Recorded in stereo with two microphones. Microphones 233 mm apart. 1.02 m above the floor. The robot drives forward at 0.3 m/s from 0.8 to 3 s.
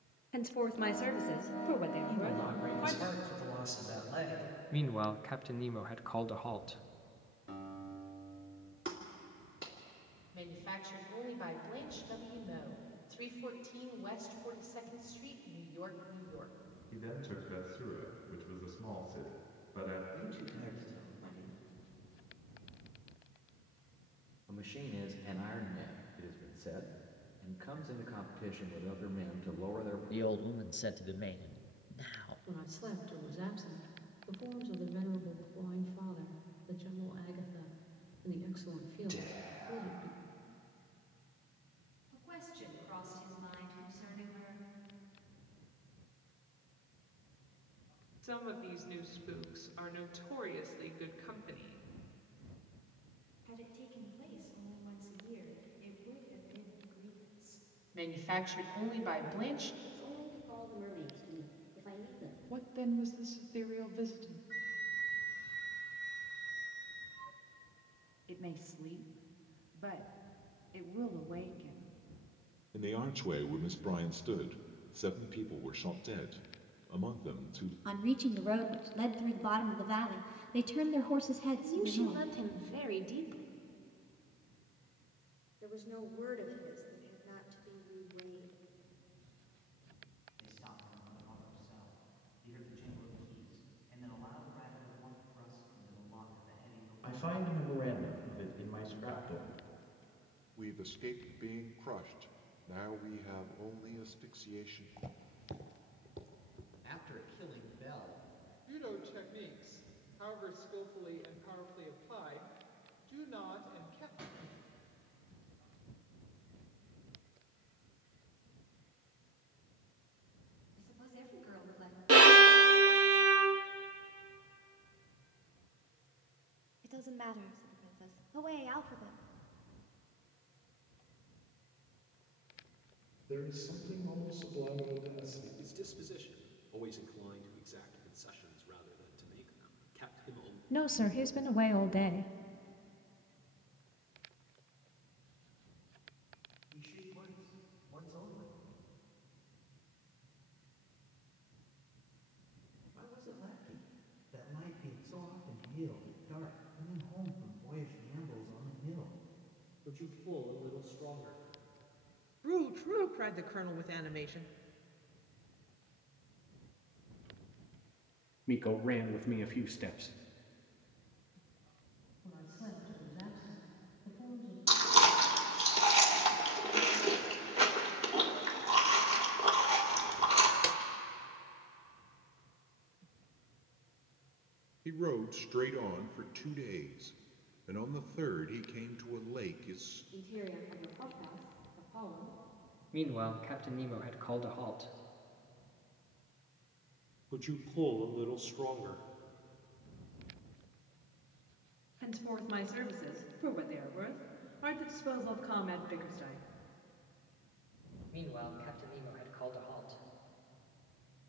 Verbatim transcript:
henceforth my services, for what they are Nemo worth, not break his are... heart for the loss of valet. Meanwhile, Captain Nemo had called a halt. Manufactured only by Blanche W. Moe, three fourteen West forty-second Street, New York, New York. He then took Vassura, which was a small city, but at... You two cards tell, buddy. A machine is an iron man, it has been said, and comes into competition with other men to lower their... The old woman said to the maiden, Now. When I slept or was absent, the forms of the venerable blind father, the gentle Agatha, and the excellent Felix flitted be... A question crossed his mind concerning her. Some of these new spooks are notoriously good company. Had it taken place only once a year, it would have been a grievance. Manufactured only by Blanche... It's only to follow the mermaids to me, if I leave them. What then was this ethereal visitant? It may sleep, but it will awaken. In the archway where Miss Bryant stood, seven people were shot dead. Among them, two... On reaching the road which led through the bottom of the valley, they turned their horses' heads to the north. She loved him very deeply. There was no word of his that had not to be reweighed. They stopped in front of a hollow cell. He heard the jingle of keys, and then a loud rattle of one thrust into the lock of the heavy oak. I find a memorandum of it in my scrapbook. We've escaped being crushed. Now we have only asphyxiation. After a killing bell. Judo techniques, however skillfully and powerfully applied, do not and cannot. I suppose every girl would like... It doesn't matter, said the princess. Away, out with it. There is something almost sublime about Ashley. His disposition, always inclined to exact concessions rather than to make them, kept him on... No, sir, he's been away all day. We shoot once. Once only. Why was it lacking? That light being so often pale and dark, coming home from boyish rambles on the hill. Would you pull a little stronger? True, true, cried the colonel with animation. Miko ran with me a few steps. When I slept or was absent, the forms of... He rode straight on for two days, and on the third he came to a lake is... Interior from the clubhouse, Apollo. Meanwhile, Captain Nemo had called a halt. Would you pull a little stronger? Henceforth my services, for what they are worth, are at the disposal of Comrade Bickerstein. Meanwhile, Captain Nemo had called a halt.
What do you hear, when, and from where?
0.3 s a woman speaking: 40° left (ahead or behind), 0.8 m; by 3.1 s 25° left (ahead or behind), 1.3 m
2.1 s a man speaking: 75° right (ahead or behind), 8 m
4.7 s a man speaking: centre (ahead or behind), 0.7 m
7.5 s a guitar: 45° right (ahead or behind), 1.8 m
8.8 s a clap: 60° right (ahead or behind), 2.5 m
10.3 s a woman speaking: 75° right (ahead or behind), 5 m
16.9 s a man speaking: 25° left (ahead or behind), 6 m
20.1 s a man speaking: 60° right (ahead or behind), 7 m
24.5 s a man speaking: 15° right (ahead or behind), 1.7 m
30.1 s a man speaking: 50° left (ahead or behind), 0.5 m
32.5 s a woman speaking: 80° right, 2.5 m
39.1 s whispering: 20° right (ahead or behind), 2 m
42.1 s a woman speaking: 65° right (ahead or behind), 8 m
48.2 s a woman speaking: 75° right (ahead or behind), 2 m
53.5 s a woman speaking: 65° right (ahead or behind), 7.5 m
57.9 s a woman speaking: 45° right (ahead or behind), 2.5 m
59.9 s a woman speaking: 40° right (ahead or behind), 2.5 m
62.5 s a woman speaking: 30° right (ahead or behind), 1.4 m
64.5 s a flute: 50° right (ahead or behind), 1.1 m
68.3 s a woman speaking: 60° right (ahead or behind), 1.4 m
72.7 s a man speaking: 25° right (ahead or behind), 0.9 m
77.8 s a woman speaking: 25° right (ahead or behind), 1.5 m
81.6 s a woman speaking: 70° right (ahead or behind), 1.6 m
85.6 s a woman speaking: 80° right, 3.5 m
90.4 s a man speaking: 5° left (ahead or behind), 9.5 m
97.0 s a woman speaking: 25° left (ahead or behind), 4.5 m
100.6 s a man speaking: 25° right (ahead or behind), 0.9 m
105.0 s footsteps: 30° right (ahead or behind), 1.2 m; by 106.7 s 65° right (ahead or behind), 2.5 m
106.8 s a man speaking: 20° left (ahead or behind), 3 m
108.7 s a woman speaking: 80° right, 2.5 m
114.2 s a squeak: 50° right (ahead or behind), 4.5 m
120.8 s a woman speaking: 80° right, 5 m
122.1 s a violin: 80° right, 0.7 m
126.8 s a woman speaking: 30° right (ahead or behind), 0.9 m
133.3 s a man speaking: 45° right (ahead or behind), 4 m
135.6 s a man speaking: 80° right, 2.5 m
140.7 s a woman speaking: 35° left (ahead or behind), 0.6 m
146.7 s a man speaking: 75° right (ahead or behind), 7 m
152.9 s a man speaking: 35° right (ahead or behind), 3 m
159.8 s a man speaking: 45° right (ahead or behind), 2.5 m
162.4 s a woman speaking: 45° right (ahead or behind), 0.7 m
168.5 s a man speaking: 40° left (ahead or behind), 1.5 m
172.2 s a woman speaking: 10° left (ahead or behind), 6.5 m
174.7 s chewing: 25° right (ahead or behind), 1.9 m
180.6 s a snare drum: 40° right (ahead or behind), 1.0 m
184.8 s a man speaking: 45° right (ahead or behind), 0.6 m
190.1 s a woman speaking: 25° right (ahead or behind), 2.5 m
192.9 s a man speaking: 30° right (ahead or behind), 1.7 m
197.3 s a man speaking: 30° right (ahead or behind), 1.0 m
202.0 s a woman speaking: 50° right (ahead or behind), 2.5 m
208.1 s a man speaking: 80° right, 4 m